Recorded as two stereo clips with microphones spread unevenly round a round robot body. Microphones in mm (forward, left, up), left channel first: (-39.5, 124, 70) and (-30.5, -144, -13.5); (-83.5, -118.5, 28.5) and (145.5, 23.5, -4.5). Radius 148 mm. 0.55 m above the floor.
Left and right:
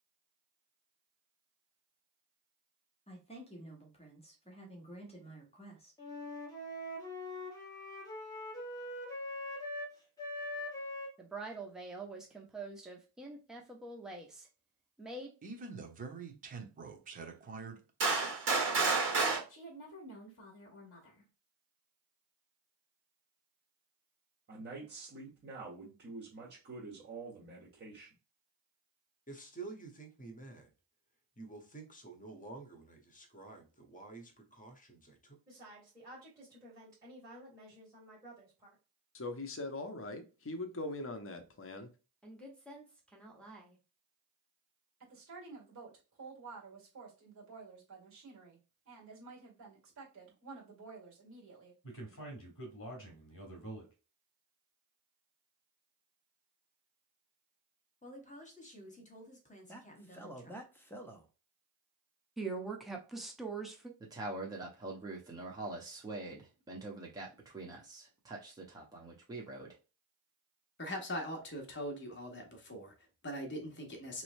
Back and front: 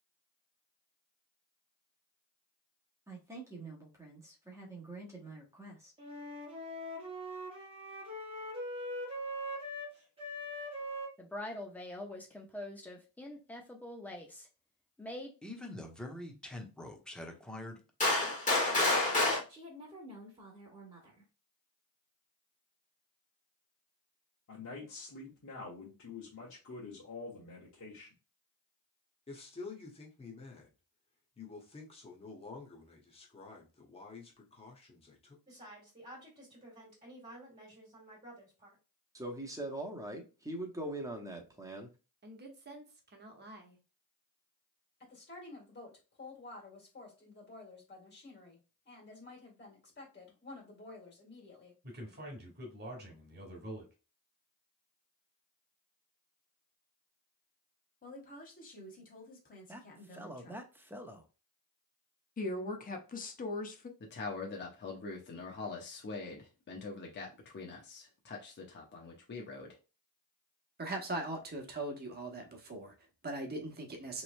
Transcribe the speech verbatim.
I thank you, noble prince, for having granted my request. The bridal veil was composed of ineffable lace, made... Even the very tent ropes had acquired... She had never known father or mother. A night's sleep now would do as much good as all the medication. If still you think me mad, you will think so no longer when I describe the wise precautions I took. Besides, the object is to prevent any violent measures on my brother's part. So he said all right, he would go in on that plan. And good sense cannot lie. At the starting of the boat, cold water was forced into the boilers by the machinery, and, as might have been expected, one of the boilers immediately. We can find you good lodging in the other village. While he polished the shoes, he told his plans to Captain fellow, that fellow. Here were kept the stores for... The tower that upheld Ruth and Norhalis swayed, bent over the gap between us, touched the top on which we rode. Perhaps I ought to have told you all that before, but I didn't think it necessary.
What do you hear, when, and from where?
3.1 s a woman speaking: 15° left, 1.2 m
6.0 s a flute: 5° right, 1.4 m
11.2 s a woman speaking: 55° right, 0.6 m
15.4 s a man speaking: 55° right, 1.0 m
18.0 s a gunshot: 85° right, 2.5 m
19.5 s a woman speaking: 70° left, 1.1 m
24.5 s a man speaking: 115° right, 1.4 m
29.3 s a man speaking: 155° left, 0.9 m
35.5 s a woman speaking: 25° right, 2 m
39.1 s a man speaking: 80° left, 0.6 m
42.2 s a woman speaking: 5° right, 1.1 m
45.0 s a woman speaking: 95° right, 2 m
51.8 s a man speaking: 50° left, 1.7 m
58.0 s a woman speaking: 160° left, 1.3 m
59.7 s a man speaking: 20° right, 0.6 m
62.4 s a woman speaking: 130° right, 0.8 m
64.0 s a man speaking: 120° right, 0.8 m
70.8 s a man speaking: 40° left, 1.0 m